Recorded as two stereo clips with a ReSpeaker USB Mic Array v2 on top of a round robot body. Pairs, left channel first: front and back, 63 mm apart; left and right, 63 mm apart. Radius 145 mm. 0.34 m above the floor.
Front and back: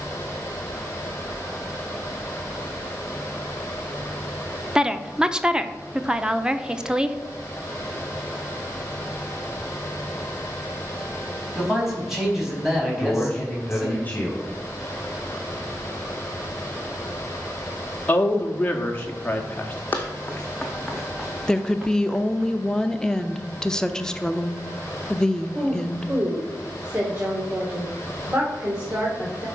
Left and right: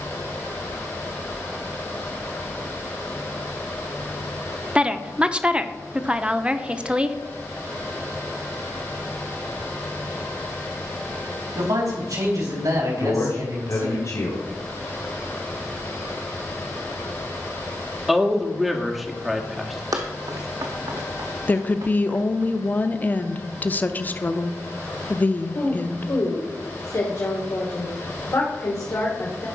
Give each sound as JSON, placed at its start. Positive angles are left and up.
{"t": 4.8, "sound": "a woman speaking", "azimuth_deg": -125, "distance_m": 0.8}
{"t": 11.6, "sound": "a man speaking", "azimuth_deg": -95, "distance_m": 4.5}
{"t": 13.0, "sound": "a man speaking", "azimuth_deg": 60, "distance_m": 1.9}
{"t": 18.1, "sound": "a man speaking", "azimuth_deg": -10, "distance_m": 1.3}
{"t": 19.9, "sound": "running footsteps", "azimuth_deg": -65, "distance_m": 1.5}
{"t": 21.5, "sound": "a woman speaking", "azimuth_deg": 70, "distance_m": 0.8}
{"t": 25.6, "sound": "a woman speaking", "azimuth_deg": 125, "distance_m": 2.0}